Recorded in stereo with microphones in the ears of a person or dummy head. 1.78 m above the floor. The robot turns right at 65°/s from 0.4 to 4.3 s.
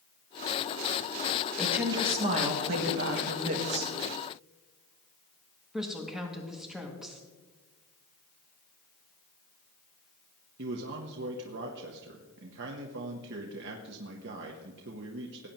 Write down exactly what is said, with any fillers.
A tender smile played about her lips. Crystal counted the strokes. He was on his way to Rochester and kindly volunteered to act as my guide until we reached the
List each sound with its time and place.
1.6 s a woman speaking: 175° right, 1.8 m; by 3.9 s 25° right, 1.8 m
5.7 s a woman speaking: centre (ahead or behind), 2 m
10.6 s a man speaking: 60° right (ahead or behind), 1.0 m